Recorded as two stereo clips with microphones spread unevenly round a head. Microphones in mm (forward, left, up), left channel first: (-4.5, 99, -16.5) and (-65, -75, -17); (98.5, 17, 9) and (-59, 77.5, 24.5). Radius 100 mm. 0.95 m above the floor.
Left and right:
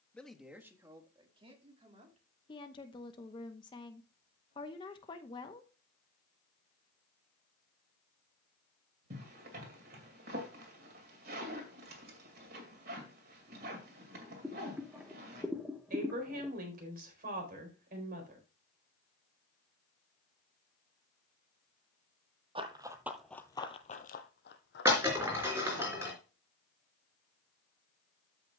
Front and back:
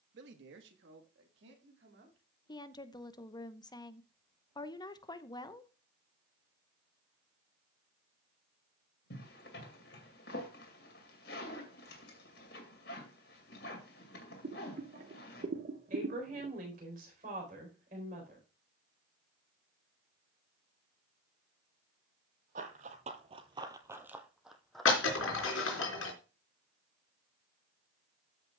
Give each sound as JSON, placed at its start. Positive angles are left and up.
{"t": 0.1, "sound": "a man speaking", "azimuth_deg": 150, "distance_m": 1.2}
{"t": 2.5, "sound": "a woman speaking", "azimuth_deg": 20, "distance_m": 0.8}
{"t": 9.1, "sound": "a zipper", "azimuth_deg": -65, "distance_m": 2.5}
{"t": 14.4, "sound": "boiling", "azimuth_deg": 170, "distance_m": 0.9}
{"t": 15.9, "sound": "a woman speaking", "azimuth_deg": -150, "distance_m": 4.0}
{"t": 22.6, "sound": "running footsteps", "azimuth_deg": -165, "distance_m": 1.5}
{"t": 24.9, "sound": "breaking glass", "azimuth_deg": -30, "distance_m": 3.5}